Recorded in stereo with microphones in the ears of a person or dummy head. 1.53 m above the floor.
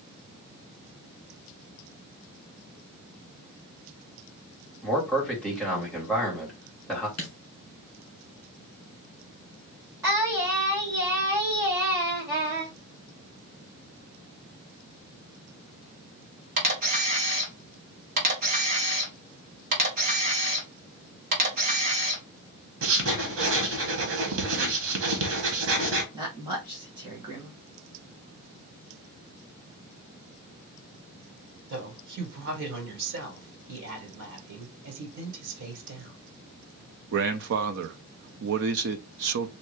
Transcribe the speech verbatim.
More perfect economic environment. The hi- Oh yeah, yeah, yeah. Not much, said Terry Grimm. Though you brought it on yourself, he added, laughing, as he bent his face down. Grandfather, what is it so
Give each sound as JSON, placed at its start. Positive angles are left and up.
{"t": 4.8, "sound": "a man speaking", "side_deg": 5, "distance_m": 2.0}
{"t": 7.2, "sound": "a dropped coin", "side_deg": 45, "distance_m": 1.5}
{"t": 10.0, "sound": "singing", "side_deg": -15, "distance_m": 2.0}
{"t": 16.6, "sound": "a camera shutter", "side_deg": -55, "distance_m": 1.1}
{"t": 22.8, "sound": "writing", "side_deg": -70, "distance_m": 1.2}
{"t": 26.1, "sound": "a woman speaking", "side_deg": -25, "distance_m": 1.1}
{"t": 31.7, "sound": "a woman speaking", "side_deg": -65, "distance_m": 1.7}
{"t": 37.1, "sound": "a man speaking", "side_deg": -65, "distance_m": 0.6}